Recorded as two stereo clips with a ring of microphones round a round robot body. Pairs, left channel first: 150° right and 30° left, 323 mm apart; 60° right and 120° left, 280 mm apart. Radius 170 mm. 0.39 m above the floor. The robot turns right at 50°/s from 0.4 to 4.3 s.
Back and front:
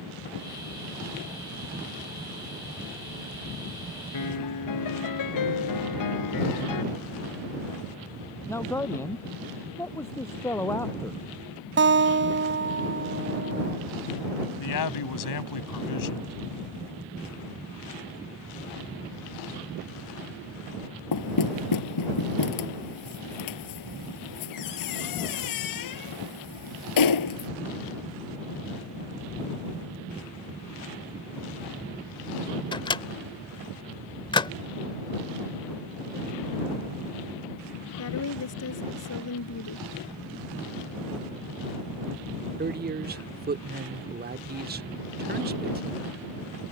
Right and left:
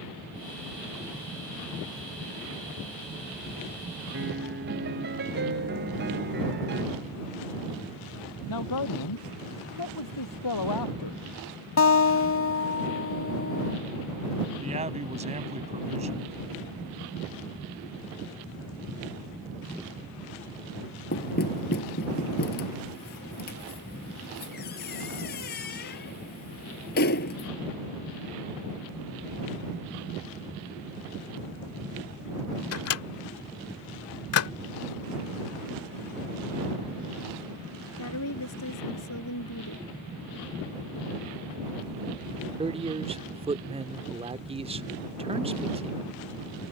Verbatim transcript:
Now, Guardian, what was this fellow after? The Abbey was amply provisioned. Courtiers, footmen, lackeys, turnspits.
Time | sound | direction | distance
4.1 | a piano | 170° left | ?
8.5 | a man speaking | 65° right | ?
11.8 | a guitar | 25° right | ?
14.6 | a man speaking | 170° right | ?
21.1 | knocking | 120° right | ?
32.7 | a microwave | 75° right | ?
38.0 | a woman speaking | 105° right | ?
42.6 | a man speaking | 65° left | ?